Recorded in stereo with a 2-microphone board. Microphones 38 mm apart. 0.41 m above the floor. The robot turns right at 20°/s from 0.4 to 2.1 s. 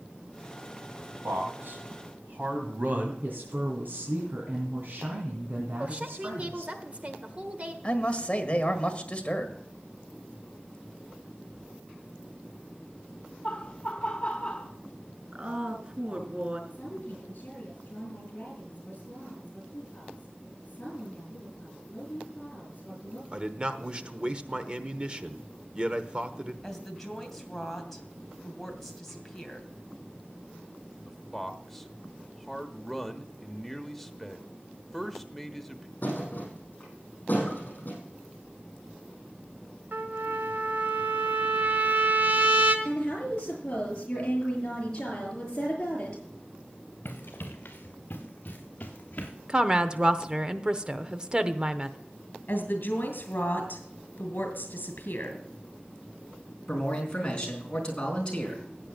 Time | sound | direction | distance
1.0 | a man speaking | 65° right (ahead or behind) | 3.5 m
3.2 | a woman speaking | 60° right (ahead or behind) | 3 m
5.8 | a woman speaking | 35° right (ahead or behind) | 1.6 m
7.8 | a man speaking | 30° left (ahead or behind) | 1.7 m
13.4 | laughter | 30° left (ahead or behind) | 1.6 m
15.3 | a woman speaking | 35° right (ahead or behind) | 5 m
16.7 | a woman speaking | 45° left (ahead or behind) | 8.5 m
23.3 | a man speaking | 30° right (ahead or behind) | 1.0 m
26.6 | a woman speaking | 10° left (ahead or behind) | 2.5 m
31.1 | a man speaking | 5° left (ahead or behind) | 1.1 m
36.0 | a thud | 50° left (ahead or behind) | 6 m
39.9 | a trumpet | 55° right (ahead or behind) | 1.5 m
42.9 | a woman speaking | 30° left (ahead or behind) | 6.5 m
47.0 | running footsteps | 70° left (ahead or behind) | 2 m
49.5 | a woman speaking | 25° right (ahead or behind) | 0.8 m
52.5 | a woman speaking | 65° left (ahead or behind) | 2.5 m
56.7 | a man speaking | 25° left (ahead or behind) | 4 m